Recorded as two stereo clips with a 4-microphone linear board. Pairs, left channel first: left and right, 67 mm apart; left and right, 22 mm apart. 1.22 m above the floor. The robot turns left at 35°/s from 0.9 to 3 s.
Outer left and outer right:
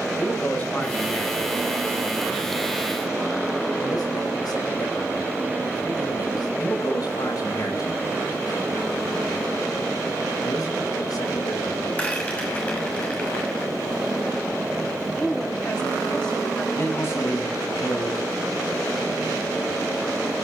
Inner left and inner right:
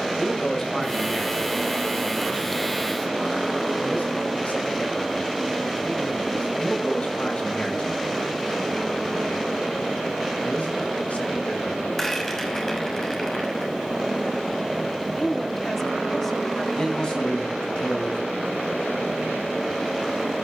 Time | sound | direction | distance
0.2 | a man speaking | 20° left (ahead or behind) | 5.5 m
6.6 | a man speaking | 70° left (ahead or behind) | 6.5 m
12.0 | a rattle | 20° left (ahead or behind) | 6 m
15.2 | a woman speaking | 15° left (ahead or behind) | 3.5 m
16.7 | a man speaking | 40° left (ahead or behind) | 8.5 m